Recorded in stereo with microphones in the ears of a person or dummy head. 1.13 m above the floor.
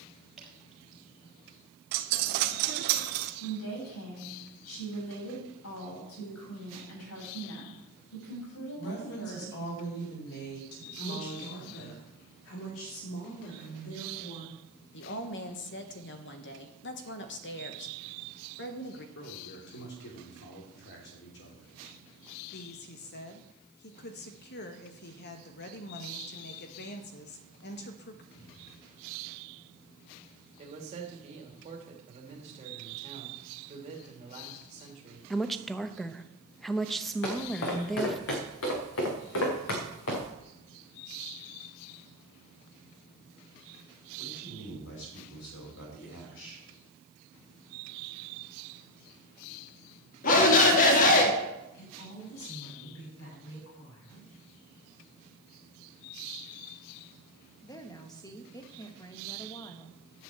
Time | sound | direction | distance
0.4 | dripping | 5° right (ahead or behind) | 4.5 m
1.9 | a dropped coin | 50° right (ahead or behind) | 1.0 m
3.4 | a woman speaking | 85° left | 6.5 m
8.8 | a woman speaking | 65° left (ahead or behind) | 5 m
11.0 | a woman speaking | 75° left (ahead or behind) | 3 m
14.9 | a woman speaking | 60° left (ahead or behind) | 1.4 m
19.1 | a man speaking | 65° left (ahead or behind) | 3 m
22.5 | a woman speaking | 55° left (ahead or behind) | 1.3 m
28.3 | a cupboard door | 70° left (ahead or behind) | 4.5 m
30.6 | a man speaking | 35° right (ahead or behind) | 3 m
35.3 | a woman speaking | centre (ahead or behind) | 0.8 m
37.2 | footsteps | 65° left (ahead or behind) | 3.5 m
44.2 | a man speaking | 75° left (ahead or behind) | 5 m
50.2 | a shout | 50° left (ahead or behind) | 2.5 m
51.7 | a woman speaking | 80° left | 8 m
57.6 | a woman speaking | 20° left (ahead or behind) | 1.4 m